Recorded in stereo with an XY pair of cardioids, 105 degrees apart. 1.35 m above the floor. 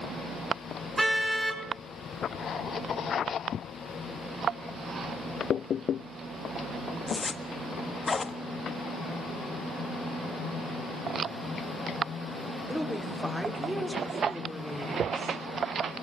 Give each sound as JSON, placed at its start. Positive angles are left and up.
{"t": 1.0, "sound": "a car horn", "azimuth_deg": -15, "distance_m": 6.0}
{"t": 7.1, "sound": "a zipper", "azimuth_deg": 25, "distance_m": 1.5}
{"t": 12.7, "sound": "a woman speaking", "azimuth_deg": -5, "distance_m": 5.0}